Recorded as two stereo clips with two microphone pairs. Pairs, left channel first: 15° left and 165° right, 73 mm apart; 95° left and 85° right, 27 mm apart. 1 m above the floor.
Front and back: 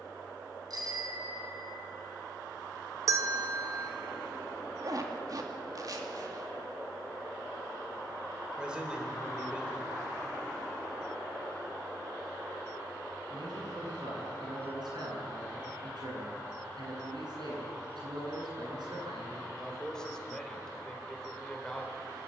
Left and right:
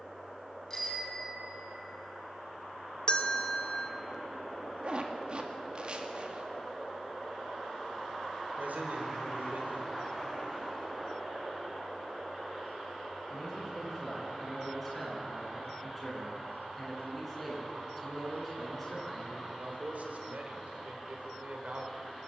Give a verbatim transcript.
Memorial stone monument in Germany, and a few weeks later, two others went missing. Our forces claim to have been able to reroute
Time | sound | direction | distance
0.7 | a bicycle bell | 170° left | 5.5 m
3.1 | a bell | 150° left | 1.7 m
4.8 | a zipper | 135° right | 2 m
8.6 | a man speaking | 85° right | 4 m
13.3 | a man speaking | straight behind | 9.5 m
19.6 | a man speaking | 65° right | 3.5 m